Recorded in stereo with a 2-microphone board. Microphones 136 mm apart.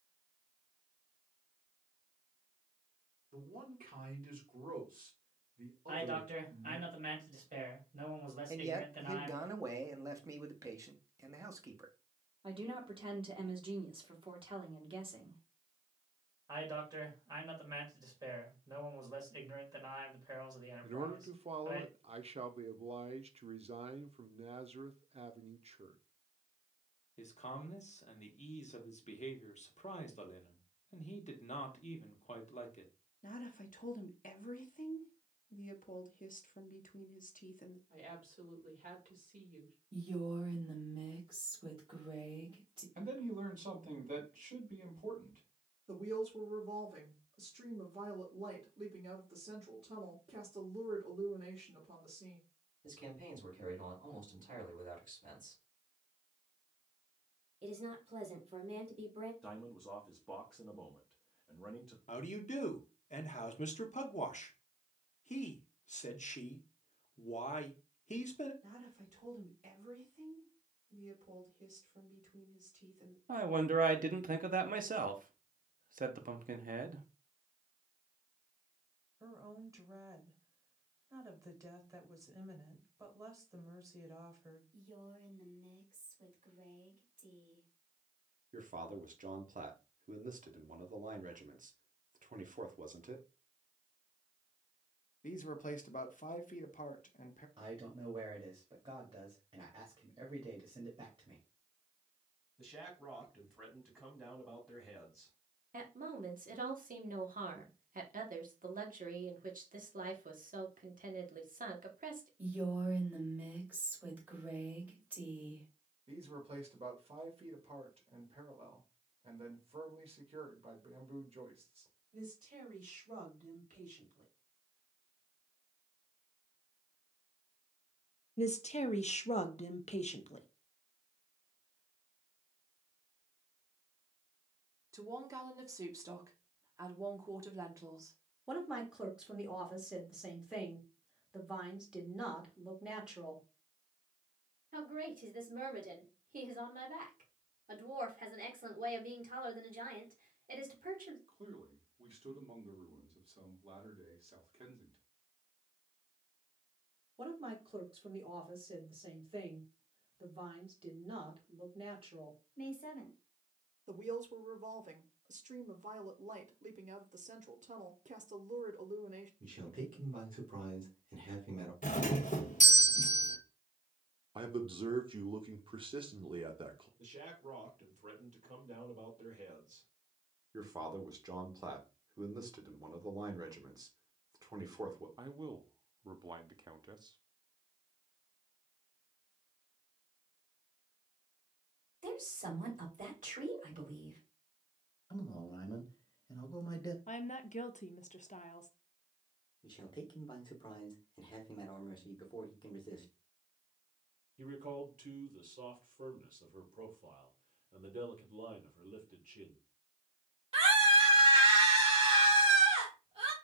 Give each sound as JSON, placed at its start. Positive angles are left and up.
{"t": 3.3, "sound": "a man speaking", "side_deg": -85, "distance_m": 1.7}
{"t": 5.9, "sound": "a man speaking", "side_deg": -85, "distance_m": 2.0}
{"t": 8.5, "sound": "a man speaking", "side_deg": -25, "distance_m": 0.7}
{"t": 12.4, "sound": "a woman speaking", "side_deg": -40, "distance_m": 1.3}
{"t": 16.5, "sound": "a man speaking", "side_deg": -30, "distance_m": 1.7}
{"t": 20.8, "sound": "a man speaking", "side_deg": -50, "distance_m": 0.5}
{"t": 27.2, "sound": "a man speaking", "side_deg": 55, "distance_m": 0.9}
{"t": 33.2, "sound": "a woman speaking", "side_deg": 75, "distance_m": 0.7}
{"t": 37.9, "sound": "a woman speaking", "side_deg": -75, "distance_m": 2.0}
{"t": 39.9, "sound": "a woman speaking", "side_deg": -40, "distance_m": 1.5}
{"t": 43.0, "sound": "a man speaking", "side_deg": -85, "distance_m": 2.5}
{"t": 45.9, "sound": "a woman speaking", "side_deg": -45, "distance_m": 1.4}
{"t": 52.8, "sound": "a man speaking", "side_deg": -80, "distance_m": 2.5}
{"t": 57.6, "sound": "a woman speaking", "side_deg": -50, "distance_m": 1.3}
{"t": 59.4, "sound": "a man speaking", "side_deg": 5, "distance_m": 0.8}
{"t": 62.1, "sound": "a man speaking", "side_deg": 60, "distance_m": 0.8}
{"t": 68.6, "sound": "a woman speaking", "side_deg": -65, "distance_m": 2.5}
{"t": 73.3, "sound": "a man speaking", "side_deg": -85, "distance_m": 0.6}
{"t": 79.2, "sound": "a woman speaking", "side_deg": -25, "distance_m": 1.5}
{"t": 84.7, "sound": "a woman speaking", "side_deg": -80, "distance_m": 2.5}
{"t": 88.5, "sound": "a man speaking", "side_deg": -70, "distance_m": 0.8}
{"t": 95.2, "sound": "a man speaking", "side_deg": 70, "distance_m": 0.7}
{"t": 97.6, "sound": "a man speaking", "side_deg": -40, "distance_m": 1.2}
{"t": 102.6, "sound": "a man speaking", "side_deg": -10, "distance_m": 2.5}
{"t": 105.7, "sound": "a woman speaking", "side_deg": -85, "distance_m": 1.0}
{"t": 112.4, "sound": "a woman speaking", "side_deg": -10, "distance_m": 2.0}
{"t": 116.1, "sound": "a man speaking", "side_deg": -45, "distance_m": 1.1}
{"t": 122.1, "sound": "a woman speaking", "side_deg": -80, "distance_m": 3.0}
{"t": 128.4, "sound": "a woman speaking", "side_deg": 55, "distance_m": 0.5}
{"t": 134.9, "sound": "a woman speaking", "side_deg": -25, "distance_m": 0.9}
{"t": 138.5, "sound": "a woman speaking", "side_deg": -5, "distance_m": 1.2}
{"t": 144.7, "sound": "a woman speaking", "side_deg": -85, "distance_m": 1.4}
{"t": 151.3, "sound": "a man speaking", "side_deg": -45, "distance_m": 1.5}
{"t": 157.2, "sound": "a woman speaking", "side_deg": -40, "distance_m": 1.5}
{"t": 162.6, "sound": "a woman speaking", "side_deg": 80, "distance_m": 1.3}
{"t": 163.9, "sound": "a woman speaking", "side_deg": -65, "distance_m": 0.8}
{"t": 169.4, "sound": "a man speaking", "side_deg": -80, "distance_m": 1.5}
{"t": 171.8, "sound": "a doorbell", "side_deg": 65, "distance_m": 0.6}
{"t": 174.3, "sound": "a man speaking", "side_deg": -40, "distance_m": 0.7}
{"t": 177.0, "sound": "a man speaking", "side_deg": -65, "distance_m": 1.8}
{"t": 180.5, "sound": "a man speaking", "side_deg": -25, "distance_m": 1.0}
{"t": 185.2, "sound": "a man speaking", "side_deg": -30, "distance_m": 0.6}
{"t": 192.0, "sound": "a woman speaking", "side_deg": -80, "distance_m": 3.0}
{"t": 195.1, "sound": "a man speaking", "side_deg": 30, "distance_m": 0.9}
{"t": 197.1, "sound": "a woman speaking", "side_deg": 60, "distance_m": 0.5}
{"t": 199.6, "sound": "a man speaking", "side_deg": 35, "distance_m": 1.0}
{"t": 204.4, "sound": "a man speaking", "side_deg": -80, "distance_m": 1.2}
{"t": 210.5, "sound": "a scream", "side_deg": -45, "distance_m": 1.9}